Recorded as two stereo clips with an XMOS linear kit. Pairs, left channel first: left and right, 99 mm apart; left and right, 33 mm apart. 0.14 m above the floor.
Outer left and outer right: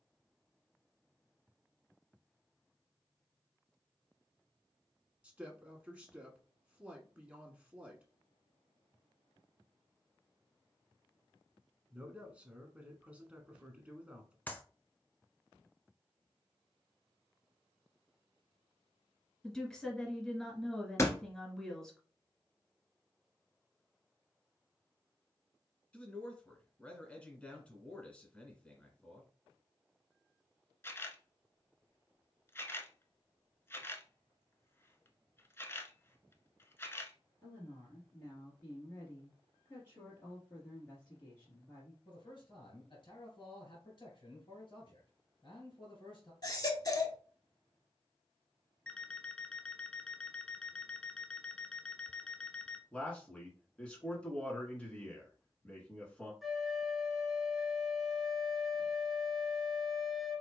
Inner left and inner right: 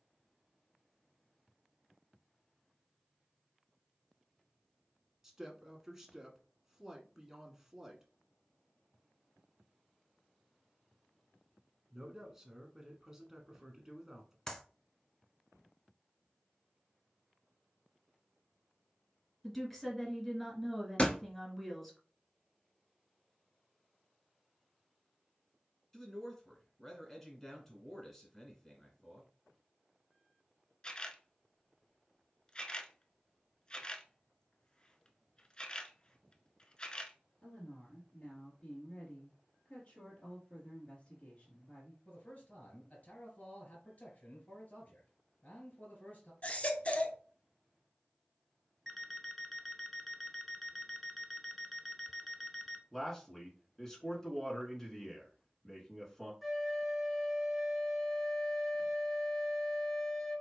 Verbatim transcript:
Step after step, flight beyond flight. No doubt, sir, but at present I prefer to do without them. The Duke said that he did not know of anything on wheels. To the northward, rather edging down toward us, if anything, I thought. Eleanor, now being ready, cut short all further investigation by... For the first time, a tariff law had protection for its object. And for the first time... Lastly, they squirt the water into the air, making a fun...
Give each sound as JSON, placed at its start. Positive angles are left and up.
{"t": 5.2, "sound": "a woman speaking", "side_deg": -15, "distance_m": 1.1}
{"t": 11.9, "sound": "a man speaking", "side_deg": -10, "distance_m": 1.0}
{"t": 14.5, "sound": "a clap", "side_deg": 15, "distance_m": 0.9}
{"t": 19.4, "sound": "a woman speaking", "side_deg": 5, "distance_m": 1.2}
{"t": 21.0, "sound": "a door slam", "side_deg": 30, "distance_m": 1.3}
{"t": 25.9, "sound": "a man speaking", "side_deg": 10, "distance_m": 1.1}
{"t": 30.8, "sound": "a camera shutter", "side_deg": 25, "distance_m": 0.5}
{"t": 37.4, "sound": "a woman speaking", "side_deg": 30, "distance_m": 1.9}
{"t": 42.0, "sound": "a man speaking", "side_deg": 45, "distance_m": 2.0}
{"t": 46.4, "sound": "a baby crying", "side_deg": 45, "distance_m": 0.6}
{"t": 48.9, "sound": "an alarm clock", "side_deg": 10, "distance_m": 0.6}
{"t": 52.9, "sound": "a man speaking", "side_deg": 10, "distance_m": 1.6}
{"t": 56.4, "sound": "a flute", "side_deg": 0, "distance_m": 0.8}